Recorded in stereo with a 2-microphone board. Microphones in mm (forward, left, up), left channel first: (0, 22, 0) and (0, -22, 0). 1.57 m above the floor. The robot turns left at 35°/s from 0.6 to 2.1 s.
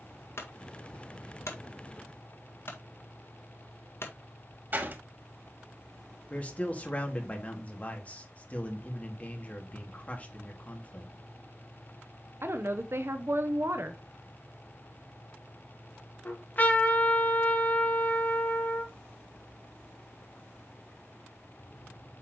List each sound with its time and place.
0.4 s a clunk: 65° left (ahead or behind), 1.7 m; by 4.1 s 60° left (ahead or behind), 1.7 m
4.7 s a door slam: 45° right (ahead or behind), 2 m
6.3 s a man speaking: 30° left (ahead or behind), 2 m
12.4 s a woman speaking: 60° right (ahead or behind), 0.7 m
16.2 s a trumpet: 40° left (ahead or behind), 2.5 m